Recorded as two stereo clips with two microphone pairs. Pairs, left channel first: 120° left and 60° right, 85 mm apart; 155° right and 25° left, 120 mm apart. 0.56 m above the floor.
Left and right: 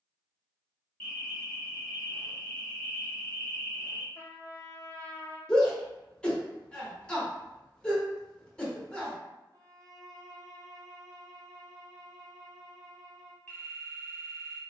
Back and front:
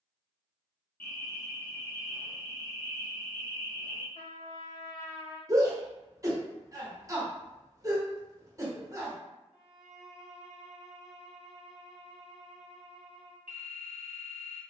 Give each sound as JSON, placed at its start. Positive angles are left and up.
{"t": 1.0, "sound": "an alarm", "azimuth_deg": 155, "distance_m": 1.1}
{"t": 4.2, "sound": "a trumpet", "azimuth_deg": 160, "distance_m": 1.0}
{"t": 5.5, "sound": "a shout", "azimuth_deg": 50, "distance_m": 0.9}
{"t": 9.5, "sound": "a violin", "azimuth_deg": -55, "distance_m": 0.6}
{"t": 13.5, "sound": "a phone ringing", "azimuth_deg": 175, "distance_m": 1.3}